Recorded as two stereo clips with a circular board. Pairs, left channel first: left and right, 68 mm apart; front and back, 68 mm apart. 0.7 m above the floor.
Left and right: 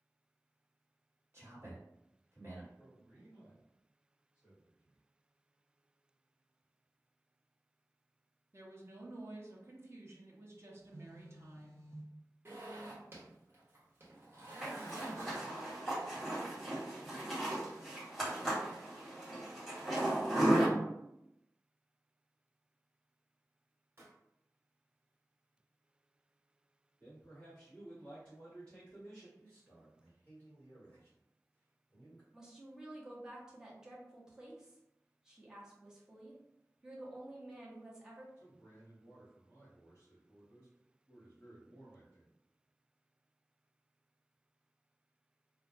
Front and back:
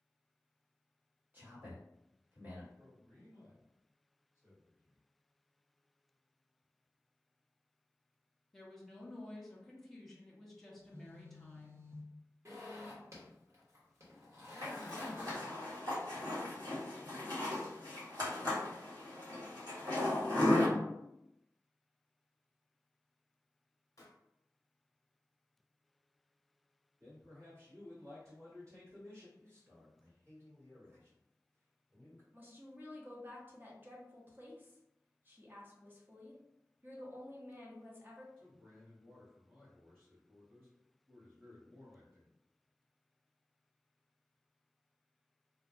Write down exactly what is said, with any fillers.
Chop it. Command him. There was no noise or confusion. It was just a merry time. Then perhaps you would like to undertake the mission. You start by hating the Eurasian. And you Must you really go back to that dreadful place? She asked wistfully. You're the only man who has ever... Some brand and water for my horse, said Porthos, for it is very warm, I think.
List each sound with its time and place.
1.3 s a man speaking: 130° right, 1.4 m
2.8 s a man speaking: 135° left, 2.0 m
8.5 s a woman speaking: 85° right, 0.6 m
10.7 s a phone buzzing: 130° right, 0.6 m
12.4 s a zipper: 140° right, 1.2 m
14.6 s a zipper: 175° left, 1.5 m
24.0 s a pop: 35° right, 0.9 m
27.0 s a man speaking: 160° left, 1.6 m
29.4 s a man speaking: 145° left, 1.6 m
32.3 s a woman speaking: 160° right, 0.7 m
38.4 s a man speaking: 125° left, 1.4 m